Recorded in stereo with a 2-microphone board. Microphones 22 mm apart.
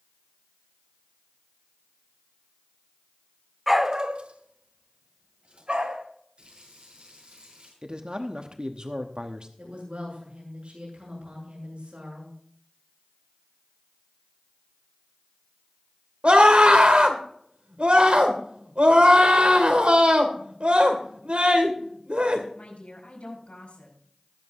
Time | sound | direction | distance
3.7 | a dog barking | 5° right (ahead or behind) | 0.8 m
6.4 | a running tap | 65° right (ahead or behind) | 7 m
7.8 | a man speaking | 50° right (ahead or behind) | 0.9 m
9.6 | a woman speaking | 85° right | 7.5 m
16.2 | a scream | 65° right (ahead or behind) | 2 m
22.6 | a woman speaking | 80° left | 7 m